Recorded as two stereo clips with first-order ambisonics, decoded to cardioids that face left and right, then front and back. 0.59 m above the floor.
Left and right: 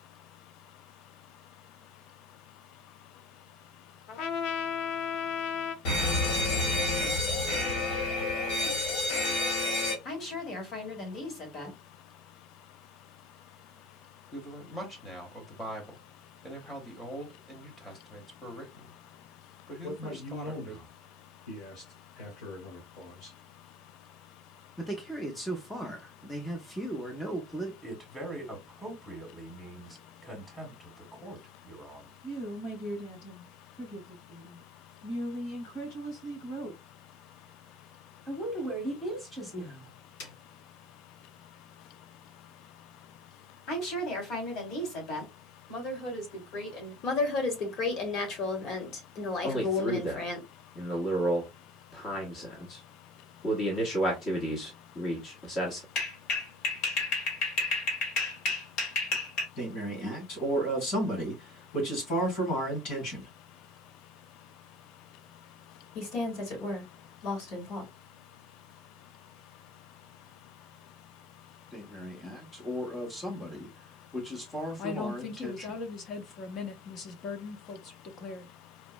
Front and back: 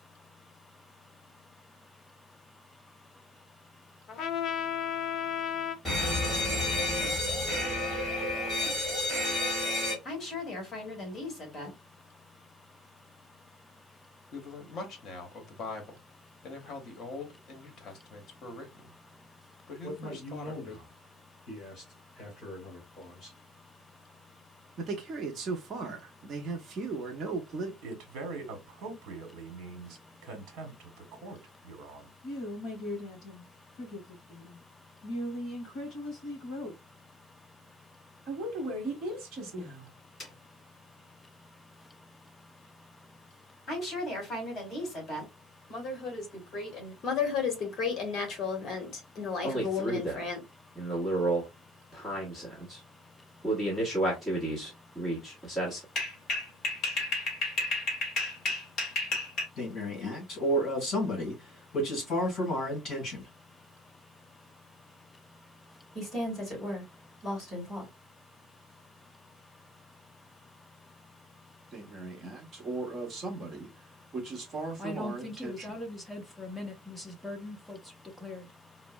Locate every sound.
4.1 s a trumpet: 55° left, 0.6 m
5.8 s an alarm: 80° left, 2 m
10.1 s a woman speaking: 55° left, 1.4 m
14.3 s a man speaking: 20° left, 0.9 m
19.8 s a man speaking: 65° left, 2.5 m
24.8 s a man speaking: 170° left, 0.6 m
27.8 s a man speaking: straight behind, 1.2 m
32.2 s a woman speaking: 65° left, 3 m
38.3 s a woman speaking: 175° right, 1.1 m
40.2 s a snare drum: 75° left, 2.5 m
43.7 s a woman speaking: 60° left, 2.5 m
45.7 s a woman speaking: 65° left, 2 m
47.0 s a woman speaking: 45° left, 1.1 m
49.4 s a man speaking: 90° left, 1.2 m
56.0 s a clap: 55° left, 1.5 m
59.6 s a man speaking: 55° left, 3 m
66.0 s a woman speaking: 85° left, 2.5 m
71.7 s a man speaking: 160° left, 0.9 m
74.8 s a woman speaking: 85° left, 0.7 m